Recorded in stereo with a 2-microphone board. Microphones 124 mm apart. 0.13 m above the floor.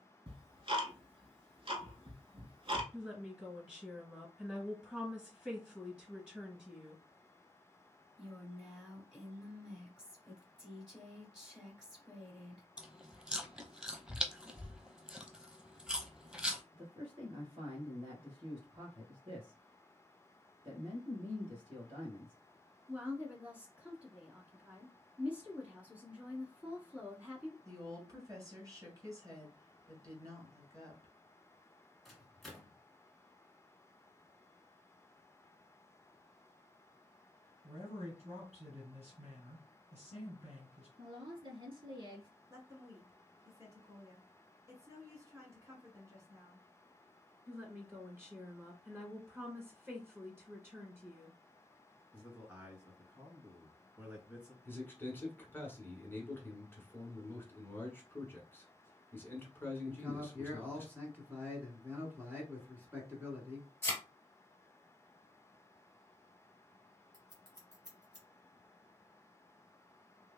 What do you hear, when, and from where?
0.3 s ticking: 45° right (ahead or behind), 0.7 m
2.9 s a woman speaking: 10° right (ahead or behind), 1.3 m
8.2 s a woman speaking: 5° left (ahead or behind), 1.8 m
12.8 s chewing: 5° right (ahead or behind), 0.6 m
16.7 s a man speaking: 45° right (ahead or behind), 2 m
22.9 s a woman speaking: 10° right (ahead or behind), 1.3 m
27.6 s a woman speaking: 30° right (ahead or behind), 1.6 m
32.0 s a microwave: centre (ahead or behind), 1.0 m
37.6 s a man speaking: 55° right (ahead or behind), 3 m
41.0 s a woman speaking: 45° right (ahead or behind), 2 m
42.5 s a woman speaking: 25° right (ahead or behind), 1.4 m
47.5 s a woman speaking: 15° right (ahead or behind), 1.1 m
52.1 s a man speaking: 15° right (ahead or behind), 1.9 m
54.6 s a man speaking: 20° left (ahead or behind), 1.1 m
59.9 s a man speaking: 15° right (ahead or behind), 1.4 m
63.8 s a thud: 20° left (ahead or behind), 1.3 m
67.1 s scissors: 30° right (ahead or behind), 1.6 m